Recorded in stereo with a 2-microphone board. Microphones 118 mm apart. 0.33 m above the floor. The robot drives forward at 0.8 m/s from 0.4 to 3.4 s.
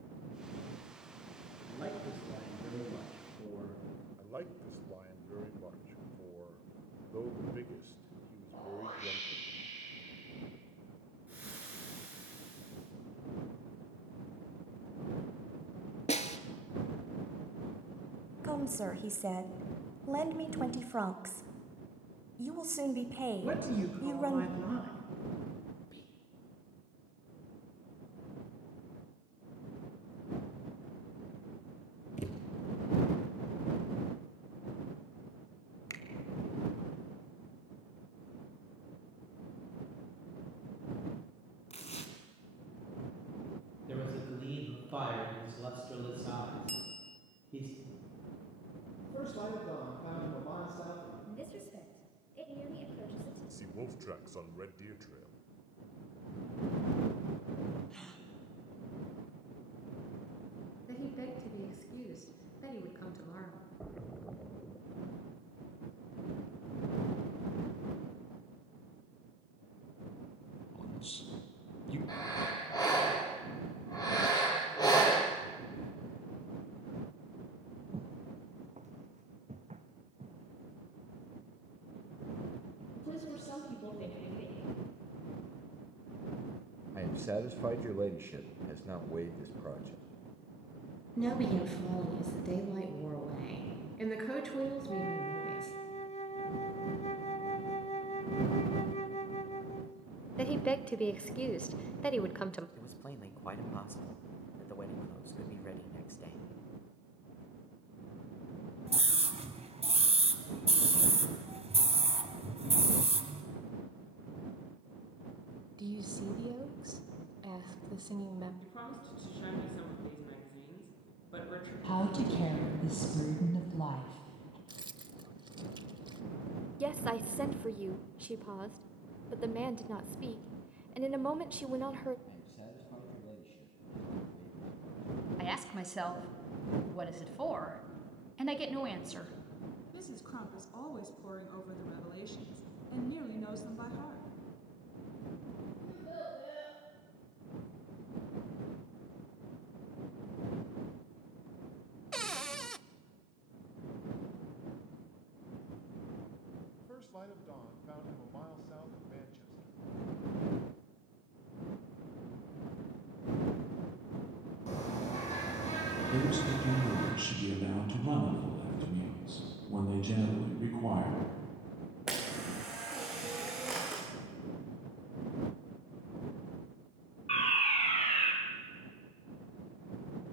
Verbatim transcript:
I like this line very much for... I like this line very much for, though the biggest, he was very gentle. Come, sir, he said, lend me twenty francs. You will soon be paid. What do you call you run... my line? There was a gleam of fire in his lustreless eyes. He's... First light of dawn found him a mile south. In this respect, it nearly approaches it. See wolf tracks on Red Deer Trail. But he begged to be excused. Betty would come tomorrow. Once. You... Some people think we think. I am satisfied your ladyship has not weighed this project. Now began falling as the daylight wore away, and the coach wheels made no noise. That he begged to be excused, that he would come to... It was plainly quite impossible that the wedding clothes could be ready next day. Do you see the oaks? Asked the singing man. You promised to show me some of these magazines, but Richard... How to carry this burden of life. Yes, I sent for you, she paused, but the man did not speak, and in a moment she went on her... I am satisfied your ladyship. I ask myself, what is it for? And I get no answer. Missus Crump is always poring over the revelations, and nearly knows them by heart. Light of dawn found him a mile south of Manchester. Those that do should be allowed to run a little after meals, when they generally require.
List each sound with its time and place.
1.7 s a man speaking: 10° right (ahead or behind), 5.5 m; by 3.8 s 15° right (ahead or behind), 4.5 m
4.2 s a man speaking: 20° right (ahead or behind), 1.3 m
8.5 s a whoosh: 75° left (ahead or behind), 5.5 m
11.3 s frying: 15° right (ahead or behind), 5.5 m
16.1 s a snare drum: 65° left (ahead or behind), 1.2 m
18.4 s a woman speaking: 20° right (ahead or behind), 1.6 m
23.4 s a woman speaking: 15° right (ahead or behind), 6.5 m
25.9 s whispering: 30° left (ahead or behind), 1.2 m
32.2 s a thud: 85° left, 2.5 m
35.9 s a finger snap: 30° left (ahead or behind), 1.6 m
41.7 s tearing paper: 60° left (ahead or behind), 3 m
43.9 s a man speaking: 15° right (ahead or behind), 9 m
46.7 s a bell: 70° right (ahead or behind), 1.6 m
49.0 s a man speaking: 70° left (ahead or behind), 8 m
51.2 s a woman speaking: 10° left (ahead or behind), 7 m
53.5 s a man speaking: 30° right (ahead or behind), 1.4 m
57.9 s a gasp: 5° left (ahead or behind), 3 m
60.9 s a woman speaking: 25° left (ahead or behind), 4.5 m
63.8 s a splash: 5° left (ahead or behind), 1.0 m
70.7 s a man speaking: 55° left (ahead or behind), 2.5 m
72.1 s breathing: 30° left (ahead or behind), 6.5 m
77.9 s footsteps: 55° right (ahead or behind), 0.9 m
83.0 s a woman speaking: 70° left (ahead or behind), 6 m
86.9 s a man speaking: 20° right (ahead or behind), 1.1 m
91.2 s a woman speaking: 5° left (ahead or behind), 6 m
94.9 s a flute: 65° left (ahead or behind), 0.6 m
100.4 s a woman speaking: 10° left (ahead or behind), 1.1 m
102.8 s a man speaking: 20° left (ahead or behind), 1.7 m
108.9 s a scream: 60° right (ahead or behind), 2.5 m
115.8 s a woman speaking: 40° right (ahead or behind), 1.4 m
118.6 s a woman speaking: 40° left (ahead or behind), 5 m
121.8 s a woman speaking: 50° left (ahead or behind), 2 m
124.7 s keys jangling: 40° right (ahead or behind), 0.8 m
126.8 s a woman speaking: 10° right (ahead or behind), 0.8 m
132.3 s a man speaking: 60° left (ahead or behind), 2.5 m
135.4 s a woman speaking: 5° right (ahead or behind), 2 m
139.9 s a woman speaking: 35° left (ahead or behind), 3 m
145.8 s a child speaking: 50° left (ahead or behind), 9 m
152.1 s a cupboard door: 5° left (ahead or behind), 0.5 m
156.8 s a man speaking: centre (ahead or behind), 1.4 m
164.7 s a bird: 70° left (ahead or behind), 6.5 m
166.1 s a man speaking: 40° right (ahead or behind), 9.5 m
172.1 s a camera shutter: 5° right (ahead or behind), 9 m
177.3 s a fire alarm: 60° left (ahead or behind), 5 m